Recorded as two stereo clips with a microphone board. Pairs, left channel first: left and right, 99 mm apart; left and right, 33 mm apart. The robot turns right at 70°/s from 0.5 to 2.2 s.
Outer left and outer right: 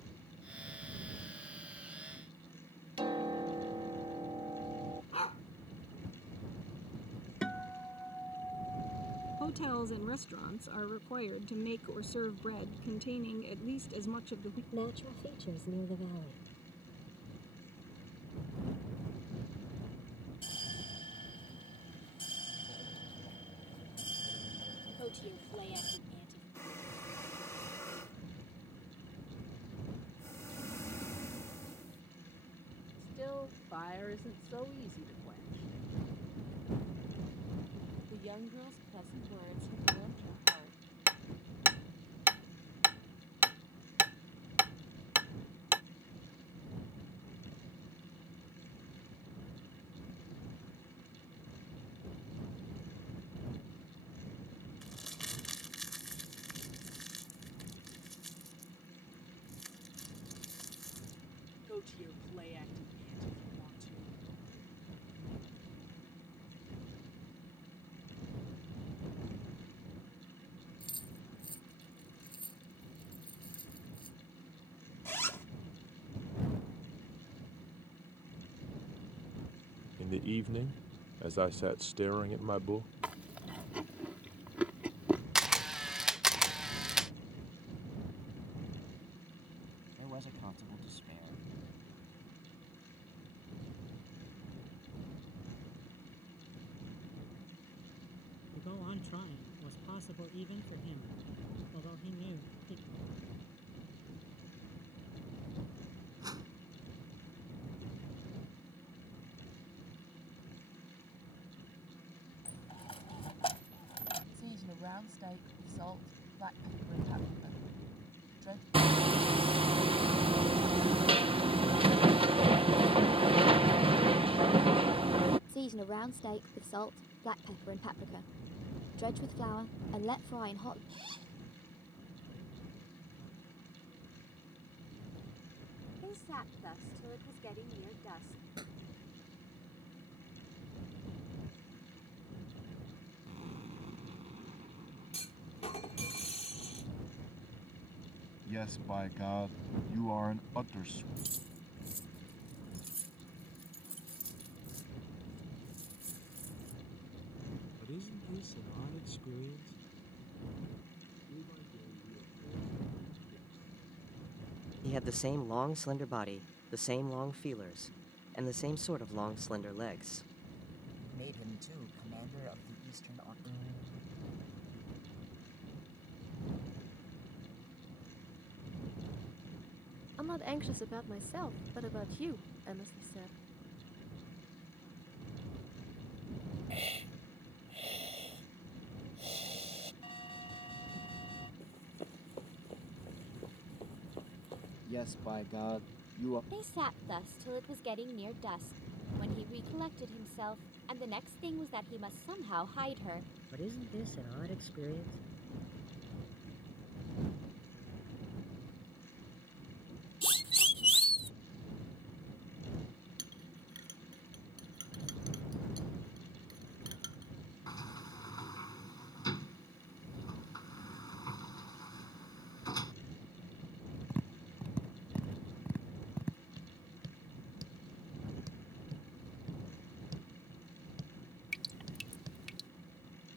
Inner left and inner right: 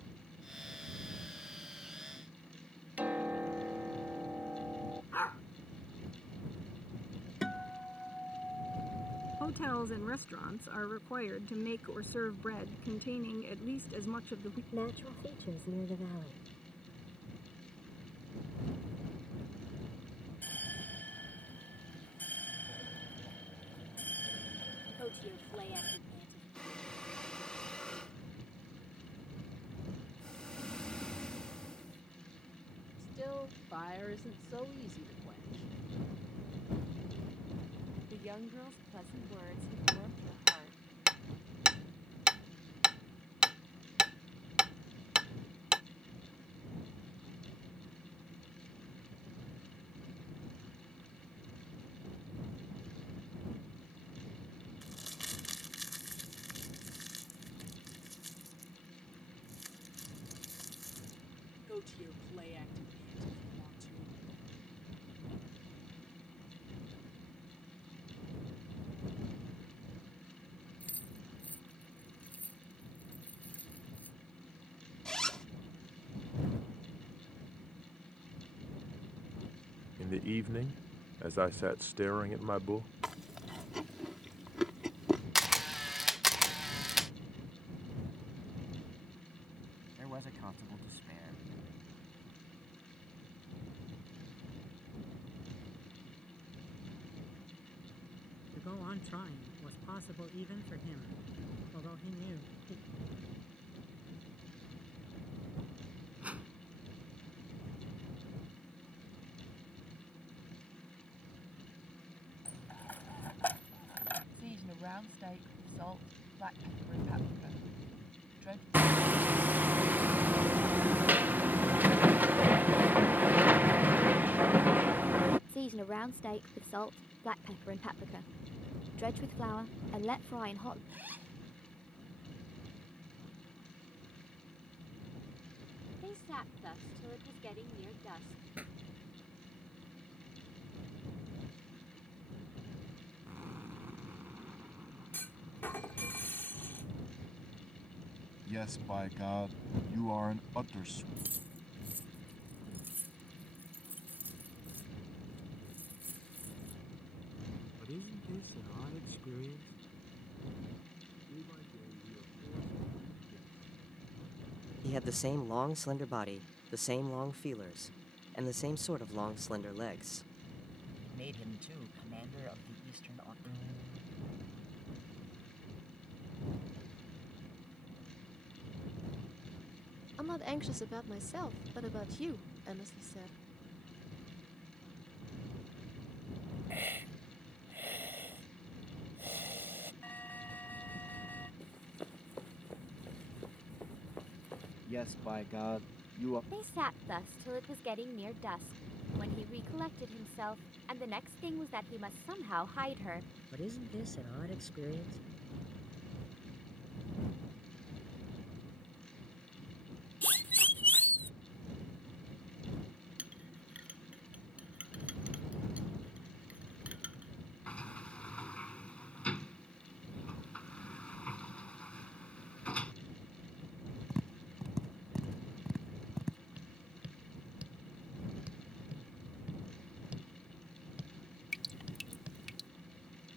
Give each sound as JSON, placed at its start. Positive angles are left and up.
{"t": 3.0, "sound": "a piano", "side_deg": -50}
{"t": 5.1, "sound": "a dog barking", "side_deg": 75}
{"t": 7.4, "sound": "a guitar", "side_deg": 10}
{"t": 9.4, "sound": "a woman speaking", "side_deg": 65}
{"t": 14.7, "sound": "a woman speaking", "side_deg": 65}
{"t": 20.4, "sound": "a bell", "side_deg": 60}
{"t": 25.0, "sound": "a woman speaking", "side_deg": 75}
{"t": 26.6, "sound": "breathing", "side_deg": 25}
{"t": 33.0, "sound": "a woman speaking", "side_deg": 15}
{"t": 38.1, "sound": "a woman speaking", "side_deg": -70}
{"t": 39.9, "sound": "hammering", "side_deg": -20}
{"t": 54.8, "sound": "crumpling", "side_deg": 0}
{"t": 61.7, "sound": "a woman speaking", "side_deg": 10}
{"t": 70.8, "sound": "keys jangling", "side_deg": 50}
{"t": 75.0, "sound": "a zipper", "side_deg": 20}
{"t": 80.0, "sound": "a man speaking", "side_deg": -70}
{"t": 83.0, "sound": "chewing", "side_deg": -15}
{"t": 85.3, "sound": "a camera shutter", "side_deg": -5}
{"t": 90.0, "sound": "a man speaking", "side_deg": -85}
{"t": 98.5, "sound": "a man speaking", "side_deg": 80}
{"t": 106.2, "sound": "a whoosh", "side_deg": -40}
{"t": 112.5, "sound": "a dropped coin", "side_deg": 65}
{"t": 114.3, "sound": "a woman speaking", "side_deg": -40}
{"t": 118.7, "sound": "hammering", "side_deg": -60}
{"t": 125.5, "sound": "a woman speaking", "side_deg": 45}
{"t": 130.9, "sound": "a zipper", "side_deg": -55}
{"t": 136.0, "sound": "a woman speaking", "side_deg": 30}
{"t": 138.6, "sound": "a pop", "side_deg": -45}
{"t": 143.3, "sound": "an explosion", "side_deg": -80}
{"t": 145.1, "sound": "a clunk", "side_deg": 80}
{"t": 148.5, "sound": "a man speaking", "side_deg": 10}
{"t": 151.2, "sound": "keys jangling", "side_deg": -70}
{"t": 157.8, "sound": "a man speaking", "side_deg": 65}
{"t": 161.3, "sound": "a man speaking", "side_deg": 70}
{"t": 164.8, "sound": "a man speaking", "side_deg": 10}
{"t": 171.1, "sound": "a man speaking", "side_deg": -35}
{"t": 173.4, "sound": "a guitar", "side_deg": -50}
{"t": 180.2, "sound": "a woman speaking", "side_deg": -15}
{"t": 186.7, "sound": "a hiss", "side_deg": -85}
{"t": 190.0, "sound": "an alarm", "side_deg": 60}
{"t": 191.6, "sound": "running footsteps", "side_deg": 70}
{"t": 194.9, "sound": "a man speaking", "side_deg": 45}
{"t": 196.5, "sound": "a woman speaking", "side_deg": -55}
{"t": 203.5, "sound": "a man speaking", "side_deg": 10}
{"t": 210.2, "sound": "a siren", "side_deg": 60}
{"t": 213.2, "sound": "a clink", "side_deg": -40}
{"t": 217.7, "sound": "a sliding door", "side_deg": 35}
{"t": 224.1, "sound": "tapping", "side_deg": 10}
{"t": 226.6, "sound": "tapping", "side_deg": -40}
{"t": 231.5, "sound": "dripping", "side_deg": 5}